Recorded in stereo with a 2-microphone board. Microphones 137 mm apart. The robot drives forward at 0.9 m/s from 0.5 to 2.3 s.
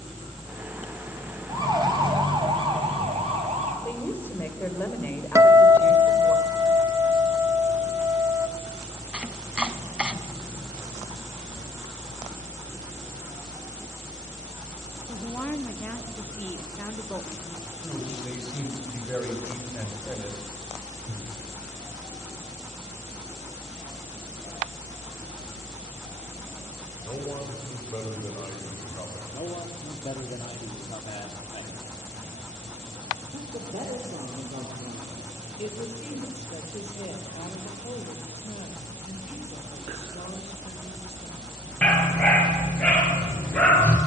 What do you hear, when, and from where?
1.5 s a siren: 30° right (ahead or behind), 2.5 m; by 3.7 s 60° right (ahead or behind), 3.5 m
3.8 s a woman speaking: 15° left (ahead or behind), 2.5 m
5.3 s a guitar: 25° right (ahead or behind), 1.0 m
9.1 s chopping: 10° right (ahead or behind), 1.1 m
15.1 s a woman speaking: 10° left (ahead or behind), 1.2 m
17.8 s a man speaking: centre (ahead or behind), 3.5 m
21.1 s breathing: 30° left (ahead or behind), 1.8 m
27.0 s a man speaking: 20° left (ahead or behind), 3.5 m
29.3 s a man speaking: 40° left (ahead or behind), 1.2 m
33.3 s a man speaking: 60° right (ahead or behind), 2.5 m
35.6 s a woman speaking: 50° left (ahead or behind), 2 m
41.8 s a dog barking: 10° left (ahead or behind), 4.5 m